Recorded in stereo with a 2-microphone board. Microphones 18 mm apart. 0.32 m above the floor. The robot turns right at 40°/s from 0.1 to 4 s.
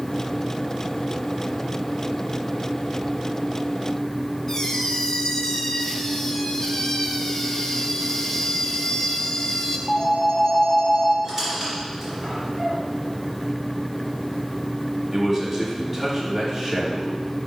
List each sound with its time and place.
4.5 s a squeak: 25° left (ahead or behind), 0.9 m
9.9 s a phone ringing: 40° left (ahead or behind), 1.1 m
11.2 s a squeak: 25° right (ahead or behind), 2.5 m
15.1 s a man speaking: 15° right (ahead or behind), 1.4 m